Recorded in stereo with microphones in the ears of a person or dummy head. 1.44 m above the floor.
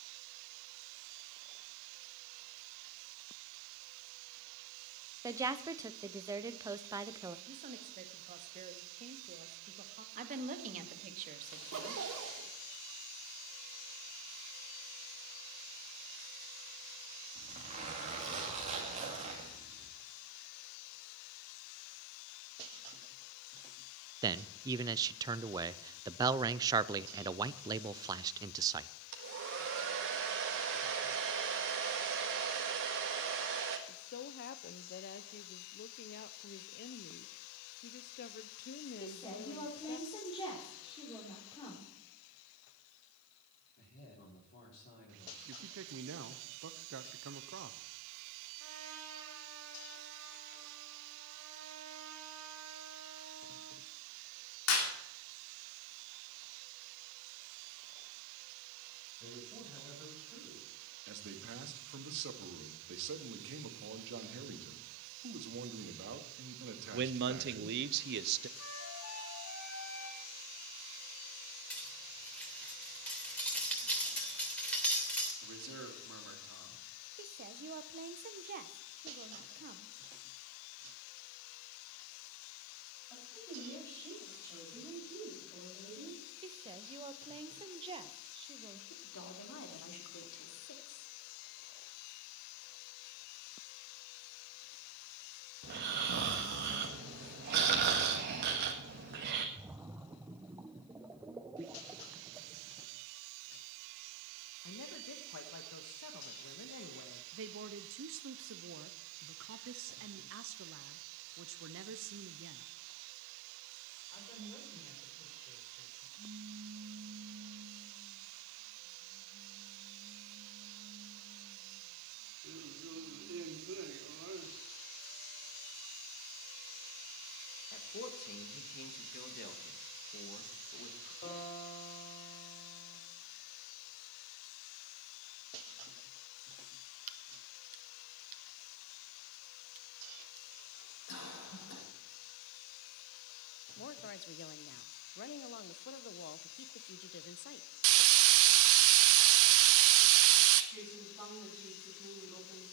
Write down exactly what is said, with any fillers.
So Jasper took the deserted post by the pillar. This unexpected prosperity came to us. I've been looking at the picture, said Phil. Then, even as she turned away, the bell rang sharply and a white label flashed into sight. It so happened that as he was looking out for his enemies, he discovered two men. He said, "You are playing some jest. She will not come." Ahead on the far side of the... If you take me now, Buck's got to come across. The report, however, was true. As they passed from the supper room, they suddenly came upon John Harrington, who was wandering about in an attached When Munting bag. leaves, he is... St- Reserve, murmured Tom. He says you are playing some jest. He will not come. A familiar shoe was chosen indeed, poor lady. He says you are playing some jest. She will keep dog alive and I should wait till six. I never did quite like those settlement women anyway. They boarded two sloops of war, the Compass and the Astrolabe, which were never seen again. I've been looking at the picture. At fourteen, he came to Philadelphia, or with... More guards were yelling now, running along the foot of the wall to keep the fugitive in sight.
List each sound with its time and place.
5.2 s a woman speaking: 15° right (ahead or behind), 0.7 m
7.5 s a woman speaking: 40° right (ahead or behind), 1.7 m
10.2 s a woman speaking: 45° right (ahead or behind), 1.8 m
11.5 s a zipper: 75° right (ahead or behind), 2.5 m
17.4 s a zipper: 35° right (ahead or behind), 2.5 m
24.2 s a man speaking: 20° right (ahead or behind), 0.5 m
29.1 s a hair dryer: 60° right (ahead or behind), 1.7 m
33.9 s a woman speaking: 55° left (ahead or behind), 0.6 m
39.0 s a woman speaking: 25° left (ahead or behind), 3.5 m
43.8 s a man speaking: 65° left (ahead or behind), 4.5 m
45.5 s a man speaking: 65° right (ahead or behind), 0.8 m
48.6 s a trumpet: 60° right (ahead or behind), 4 m
54.7 s a clap: 85° left, 3.5 m
59.2 s a man speaking: 5° right (ahead or behind), 8.5 m
61.1 s a man speaking: 65° right (ahead or behind), 1.8 m
66.9 s a man speaking: 55° right (ahead or behind), 0.7 m
68.6 s a flute: 75° left (ahead or behind), 8.5 m
71.7 s cutlery clinking: 10° left (ahead or behind), 3 m
75.4 s a man speaking: 75° right (ahead or behind), 3 m
77.2 s a woman speaking: 45° right (ahead or behind), 1.0 m
83.1 s a woman speaking: 10° left (ahead or behind), 9.5 m
86.4 s a woman speaking: 25° right (ahead or behind), 1.2 m
88.9 s a woman speaking: 75° left (ahead or behind), 3 m
95.6 s snoring: 55° right (ahead or behind), 1.7 m
99.5 s a splash: 10° right (ahead or behind), 0.7 m
104.6 s a man speaking: 75° left (ahead or behind), 1.3 m
107.3 s a woman speaking: 60° right (ahead or behind), 0.8 m
114.1 s a woman speaking: 30° left (ahead or behind), 5 m
116.2 s a pop: 55° right (ahead or behind), 1.2 m
122.4 s a man speaking: 65° right (ahead or behind), 1.5 m
127.7 s a man speaking: 50° left (ahead or behind), 2 m
131.2 s a guitar: 45° left (ahead or behind), 5.5 m
137.1 s a crack: 40° right (ahead or behind), 1.5 m
141.1 s a cough: 75° left (ahead or behind), 7.5 m
143.8 s a woman speaking: 60° left (ahead or behind), 0.7 m
147.8 s frying: 75° right (ahead or behind), 1.0 m
150.7 s a woman speaking: 10° right (ahead or behind), 9.5 m